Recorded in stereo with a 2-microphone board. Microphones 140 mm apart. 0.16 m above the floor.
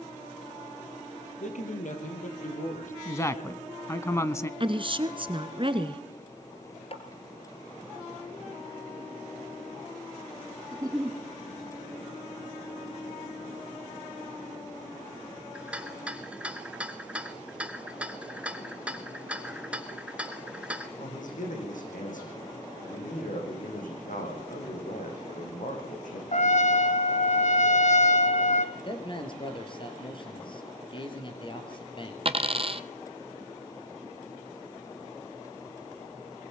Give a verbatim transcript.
They can do nothing but reward. Exactly. I come on the same. And his shirt's not ready. Dead man's brother sat motionless, gazing at the opposite bank.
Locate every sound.
1.4 s a man speaking: 65° left (ahead or behind), 5 m; by 3.0 s 70° left (ahead or behind), 6.5 m
3.0 s a woman speaking: 20° left (ahead or behind), 1.1 m
4.6 s a woman speaking: 40° right (ahead or behind), 1.5 m
6.9 s tapping: 45° left (ahead or behind), 3 m
10.7 s a giggle: 25° right (ahead or behind), 1.3 m
15.6 s a rattle: 10° right (ahead or behind), 1.3 m
21.0 s a man speaking: 70° left (ahead or behind), 9 m
26.3 s a trumpet: 60° left (ahead or behind), 1.4 m
28.8 s a man speaking: 35° left (ahead or behind), 4 m
32.2 s a dropped coin: 45° right (ahead or behind), 1.2 m